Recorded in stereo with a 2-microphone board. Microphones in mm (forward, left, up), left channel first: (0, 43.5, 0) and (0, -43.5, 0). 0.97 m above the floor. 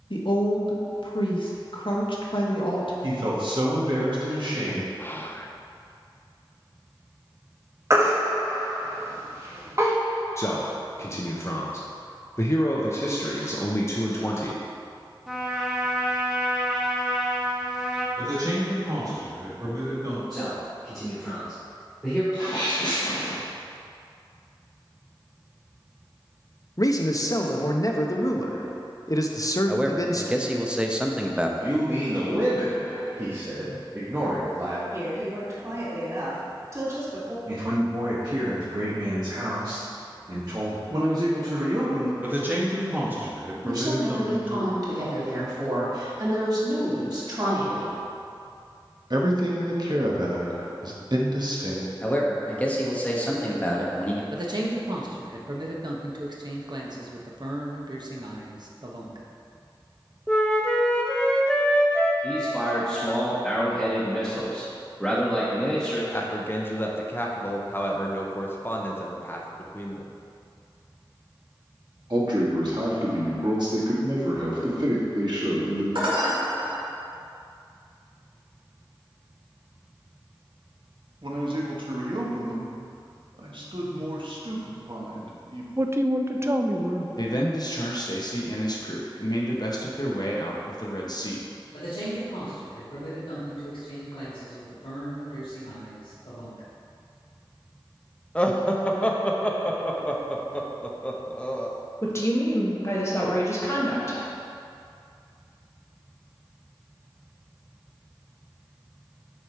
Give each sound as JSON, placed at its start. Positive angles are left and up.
{"t": 0.1, "sound": "a woman speaking", "side_deg": 75, "distance_m": 1.1}
{"t": 3.0, "sound": "a man speaking", "side_deg": -65, "distance_m": 1.6}
{"t": 5.0, "sound": "whispering", "side_deg": 25, "distance_m": 0.5}
{"t": 7.9, "sound": "a baby crying", "side_deg": -35, "distance_m": 1.1}
{"t": 10.4, "sound": "a man speaking", "side_deg": 30, "distance_m": 0.7}
{"t": 15.3, "sound": "a trumpet", "side_deg": -5, "distance_m": 1.0}
{"t": 18.2, "sound": "a man speaking", "side_deg": -45, "distance_m": 2.5}
{"t": 20.3, "sound": "a man speaking", "side_deg": 5, "distance_m": 2.0}
{"t": 22.3, "sound": "a sneeze", "side_deg": 55, "distance_m": 1.1}
{"t": 26.8, "sound": "a man speaking", "side_deg": 40, "distance_m": 0.7}
{"t": 29.7, "sound": "a man speaking", "side_deg": -10, "distance_m": 0.6}
{"t": 31.6, "sound": "a man speaking", "side_deg": -30, "distance_m": 1.1}
{"t": 34.9, "sound": "a woman speaking", "side_deg": -40, "distance_m": 2.5}
{"t": 37.5, "sound": "a man speaking", "side_deg": -55, "distance_m": 1.3}
{"t": 40.9, "sound": "a man speaking", "side_deg": -45, "distance_m": 1.1}
{"t": 42.2, "sound": "a man speaking", "side_deg": -25, "distance_m": 1.2}
{"t": 43.6, "sound": "a woman speaking", "side_deg": -45, "distance_m": 1.8}
{"t": 49.1, "sound": "a man speaking", "side_deg": -55, "distance_m": 1.1}
{"t": 52.0, "sound": "a man speaking", "side_deg": 15, "distance_m": 1.2}
{"t": 54.3, "sound": "a man speaking", "side_deg": -55, "distance_m": 1.0}
{"t": 60.3, "sound": "a flute", "side_deg": 10, "distance_m": 0.7}
{"t": 62.2, "sound": "a man speaking", "side_deg": 5, "distance_m": 0.9}
{"t": 66.1, "sound": "a man speaking", "side_deg": 25, "distance_m": 0.7}
{"t": 72.1, "sound": "a man speaking", "side_deg": -55, "distance_m": 1.7}
{"t": 76.0, "sound": "dishes clattering", "side_deg": -75, "distance_m": 2.0}
{"t": 81.2, "sound": "a man speaking", "side_deg": -70, "distance_m": 1.3}
{"t": 85.8, "sound": "a man speaking", "side_deg": -30, "distance_m": 0.5}
{"t": 87.2, "sound": "a man speaking", "side_deg": 50, "distance_m": 0.9}
{"t": 91.7, "sound": "a man speaking", "side_deg": 80, "distance_m": 2.0}
{"t": 98.3, "sound": "laughter", "side_deg": 15, "distance_m": 0.8}
{"t": 102.0, "sound": "a woman speaking", "side_deg": 30, "distance_m": 1.3}